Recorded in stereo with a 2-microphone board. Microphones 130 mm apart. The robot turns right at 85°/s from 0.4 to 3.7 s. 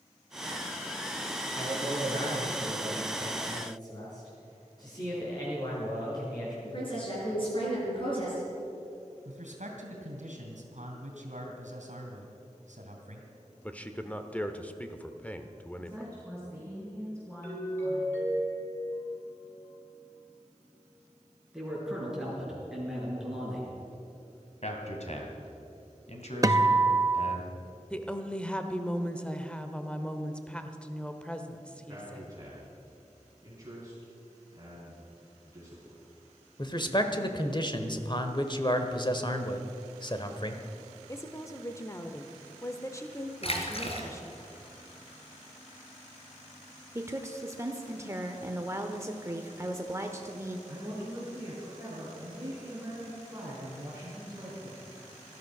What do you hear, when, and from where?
1.5 s a man speaking: 150° right, 6 m; by 6.5 s 35° left, 6 m
6.6 s a woman speaking: 40° left (ahead or behind), 5.5 m
9.2 s a man speaking: 70° right (ahead or behind), 2.5 m
13.6 s a man speaking: 10° left (ahead or behind), 0.9 m
15.8 s a woman speaking: 10° left (ahead or behind), 4.5 m
17.4 s a doorbell: 15° left (ahead or behind), 5.5 m
21.5 s a man speaking: 5° right (ahead or behind), 6 m
24.6 s a man speaking: 60° left (ahead or behind), 2.5 m
26.4 s a guitar: 25° right (ahead or behind), 0.5 m
27.9 s a woman speaking: 10° left (ahead or behind), 1.1 m
31.9 s a man speaking: 25° right (ahead or behind), 4.5 m
36.6 s a man speaking: 35° left (ahead or behind), 1.2 m
41.1 s a woman speaking: 25° left (ahead or behind), 0.9 m
43.4 s a splash: 50° left (ahead or behind), 2 m
47.0 s a woman speaking: 20° right (ahead or behind), 0.9 m
50.7 s a man speaking: 25° right (ahead or behind), 4 m